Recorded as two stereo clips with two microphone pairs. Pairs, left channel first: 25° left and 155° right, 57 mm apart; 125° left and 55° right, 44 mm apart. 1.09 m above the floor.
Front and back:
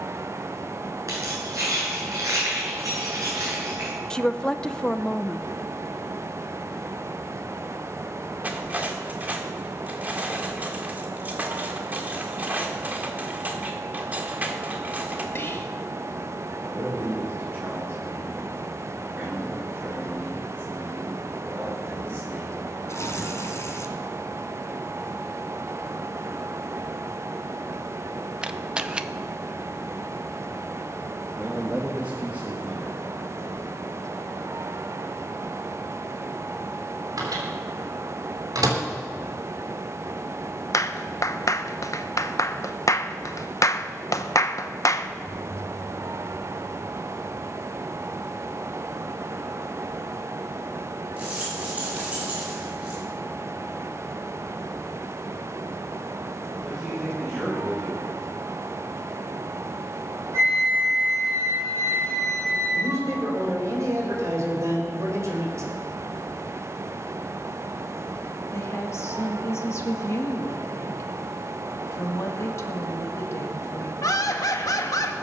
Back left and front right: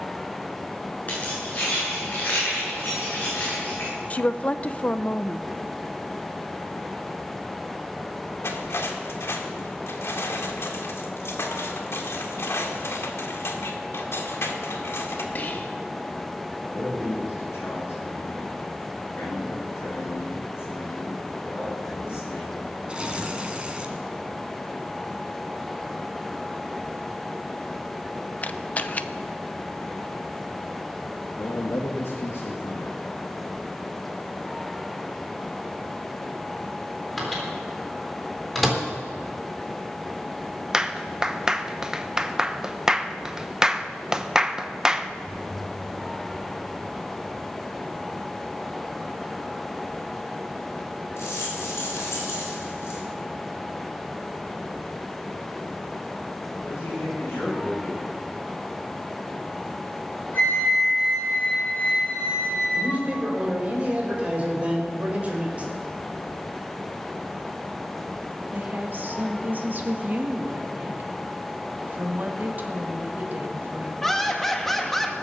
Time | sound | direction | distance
1.1 | keys jangling | straight behind | 8.5 m
4.1 | a woman speaking | 100° left | 0.5 m
8.4 | cutlery clinking | 145° left | 1.6 m
15.3 | whispering | 75° left | 1.6 m
16.7 | a man speaking | 155° left | 7.5 m
22.9 | tearing paper | 10° left | 1.6 m
28.4 | a camera shutter | 150° left | 0.6 m
31.4 | a man speaking | 145° left | 1.5 m
37.2 | a microwave | 150° right | 3.5 m
40.7 | a clap | 20° left | 0.6 m
45.2 | an explosion | 175° right | 8.5 m
51.2 | a rattle | 145° left | 7 m
56.6 | a man speaking | 165° left | 7.5 m
60.3 | a flute | 170° left | 5.5 m
62.7 | a man speaking | 120° right | 4 m
68.5 | a woman speaking | 10° right | 1.7 m
74.0 | laughter | 40° left | 1.8 m